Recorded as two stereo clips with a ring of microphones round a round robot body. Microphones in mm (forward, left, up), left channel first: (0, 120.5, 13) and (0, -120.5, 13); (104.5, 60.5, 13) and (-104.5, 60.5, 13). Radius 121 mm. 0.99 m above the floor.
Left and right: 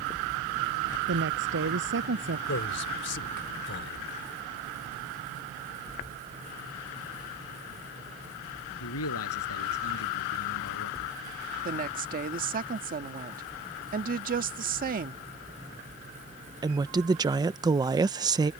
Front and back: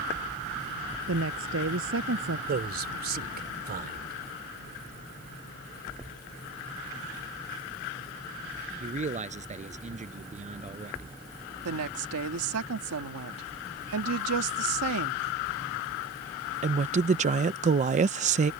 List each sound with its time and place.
1.1 s a woman speaking: 135° right
2.5 s a man speaking: 135° left
8.8 s a man speaking: 125° left
11.7 s a woman speaking: 150° right
16.6 s a woman speaking: 155° right